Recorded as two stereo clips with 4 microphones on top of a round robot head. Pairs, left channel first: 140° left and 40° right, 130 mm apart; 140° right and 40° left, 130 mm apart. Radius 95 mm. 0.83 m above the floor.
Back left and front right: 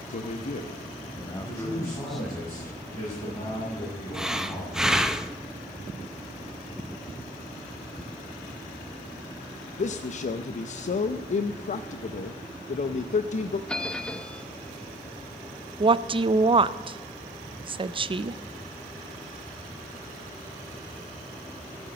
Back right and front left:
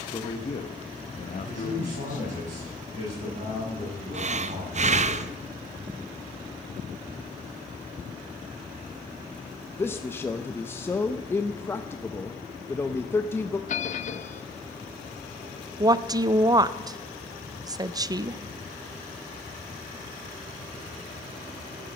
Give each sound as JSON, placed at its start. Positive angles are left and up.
{"t": 0.1, "sound": "a man speaking", "azimuth_deg": 160, "distance_m": 1.1}
{"t": 1.4, "sound": "a man speaking", "azimuth_deg": 70, "distance_m": 8.0}
{"t": 4.1, "sound": "breathing", "azimuth_deg": 45, "distance_m": 0.7}
{"t": 9.8, "sound": "a man speaking", "azimuth_deg": 150, "distance_m": 0.6}
{"t": 13.7, "sound": "a bell", "azimuth_deg": -135, "distance_m": 0.8}
{"t": 15.8, "sound": "a woman speaking", "azimuth_deg": -10, "distance_m": 0.5}